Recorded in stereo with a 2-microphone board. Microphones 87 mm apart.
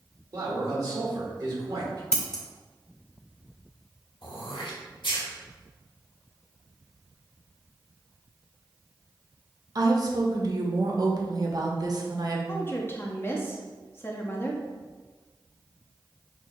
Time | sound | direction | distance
0.3 | a man speaking | 45° right (ahead or behind) | 1.9 m
2.1 | scissors | 5° left (ahead or behind) | 0.9 m
4.2 | throat clearing | 70° left (ahead or behind) | 1.8 m
9.8 | a woman speaking | 45° right (ahead or behind) | 0.7 m
12.5 | a woman speaking | 25° left (ahead or behind) | 0.7 m